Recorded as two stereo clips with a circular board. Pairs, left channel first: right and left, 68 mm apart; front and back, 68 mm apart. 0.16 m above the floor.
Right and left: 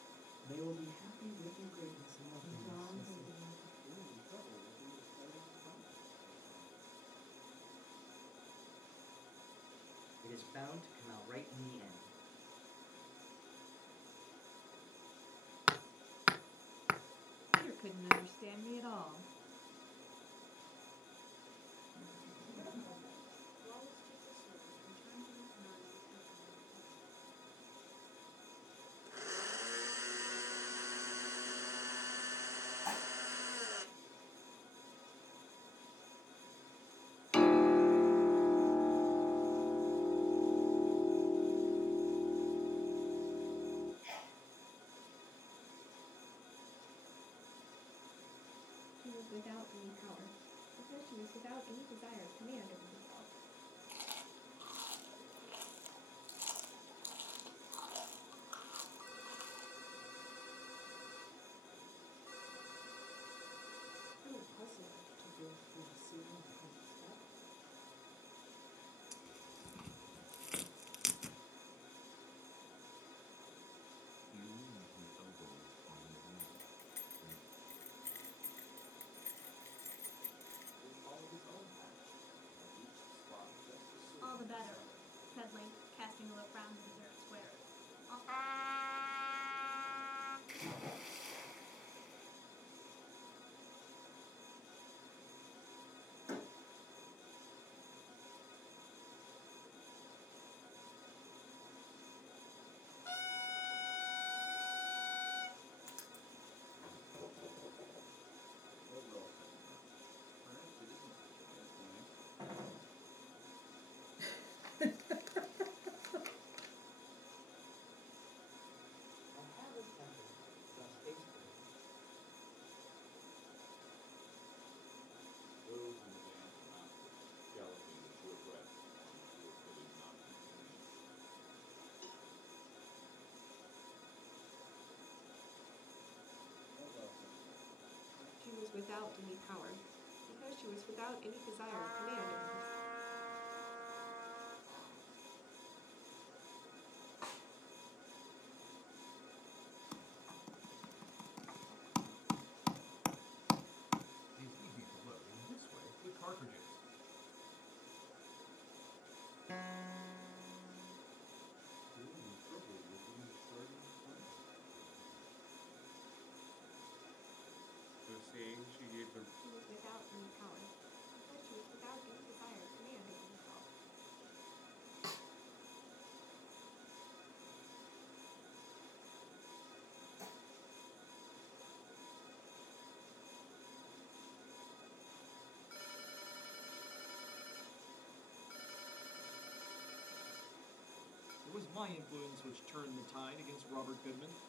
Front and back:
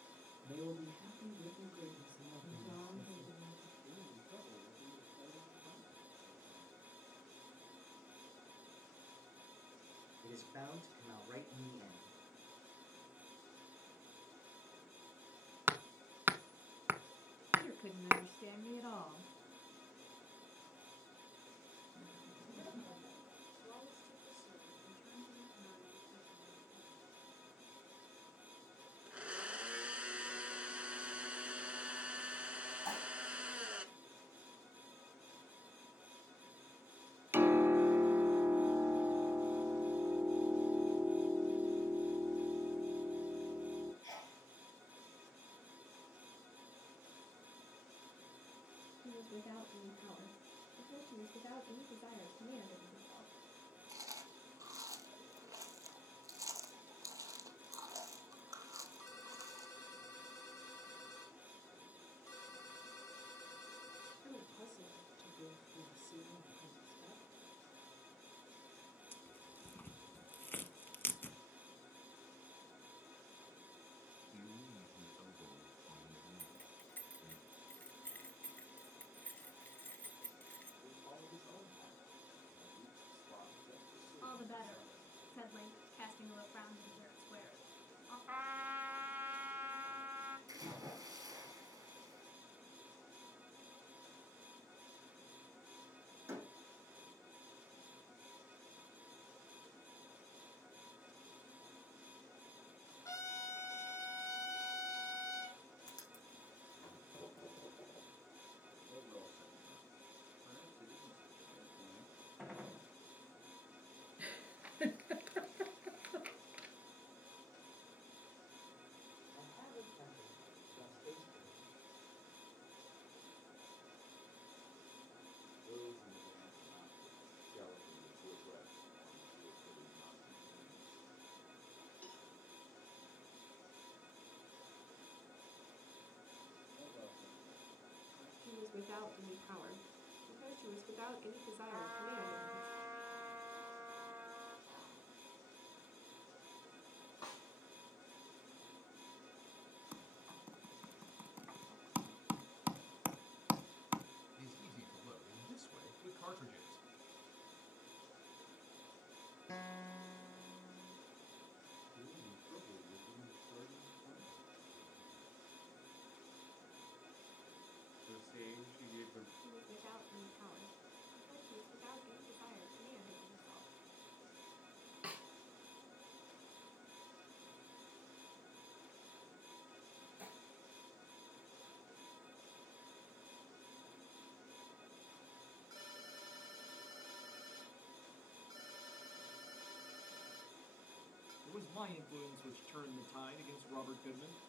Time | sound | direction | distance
0.4 | a man speaking | 150° left | 1.5 m
2.4 | a woman speaking | 20° right | 5 m
3.8 | a man speaking | 120° left | 5 m
10.2 | a man speaking | 150° left | 2.5 m
15.7 | hammering | 145° left | 0.5 m
17.6 | a woman speaking | 30° left | 1.5 m
21.9 | laughter | 75° left | 1.9 m
23.6 | a woman speaking | 30° right | 1.6 m
29.1 | a blender | 115° left | 1.0 m
32.9 | dishes clattering | 5° right | 6.5 m
37.3 | a piano | 160° right | 0.8 m
44.0 | a sneeze | 15° left | 4 m
49.0 | a woman speaking | 15° left | 3.5 m
53.9 | chewing | 150° left | 0.7 m
59.0 | a ringtone | 35° left | 3.5 m
64.2 | a woman speaking | 55° right | 1.2 m
69.1 | tearing paper | 10° left | 0.8 m
74.3 | a man speaking | 105° left | 1.3 m
76.4 | keys jangling | 50° right | 1.7 m
80.8 | a man speaking | 5° left | 6.5 m
84.2 | a woman speaking | 20° left | 2 m
88.3 | a trumpet | 170° left | 1.6 m
90.5 | a splash | 170° left | 2.5 m
96.3 | a door slam | 130° left | 5 m
103.0 | a trumpet | 35° right | 3 m
105.9 | writing | 10° left | 4.5 m
108.9 | a man speaking | 140° left | 1.8 m
112.4 | a gunshot | 100° left | 1.8 m
114.2 | a giggle | 115° left | 1.2 m
119.3 | a man speaking | 20° left | 5.5 m
125.7 | a man speaking | 5° right | 5.5 m
132.0 | a cowbell | 50° right | 0.8 m
136.8 | a man speaking | 5° left | 4 m
138.4 | a woman speaking | 170° right | 1.3 m
141.7 | a trumpet | 115° left | 5.5 m
144.7 | whispering | 125° left | 4 m
147.2 | a snare drum | 5° right | 2 m
149.9 | typing on a keyboard | 150° right | 0.5 m
154.4 | a man speaking | 100° right | 1.3 m
159.5 | a guitar | 35° left | 1.3 m
161.9 | a man speaking | 15° right | 1.6 m
168.1 | a man speaking | straight ahead | 1.6 m
169.4 | a woman speaking | 145° right | 1.2 m
175.0 | a snare drum | 110° left | 1.3 m
180.2 | dishes clattering | 120° left | 1.7 m
185.7 | a ringtone | 160° left | 3.5 m
191.4 | a man speaking | 25° left | 1.1 m